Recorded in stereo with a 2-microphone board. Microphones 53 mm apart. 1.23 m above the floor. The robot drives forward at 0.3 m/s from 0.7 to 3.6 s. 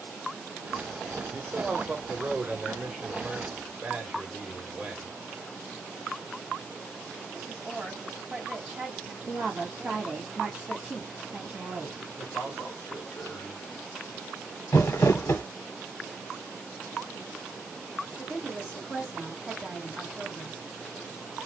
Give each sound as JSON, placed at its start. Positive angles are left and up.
{"t": 1.3, "sound": "a man speaking", "side_deg": -30, "distance_m": 0.9}
{"t": 7.3, "sound": "a woman speaking", "side_deg": -15, "distance_m": 1.7}
{"t": 9.3, "sound": "a woman speaking", "side_deg": -15, "distance_m": 1.7}
{"t": 12.2, "sound": "a man speaking", "side_deg": 45, "distance_m": 0.8}
{"t": 14.7, "sound": "crumpling", "side_deg": 70, "distance_m": 0.8}
{"t": 18.2, "sound": "a woman speaking", "side_deg": -10, "distance_m": 1.6}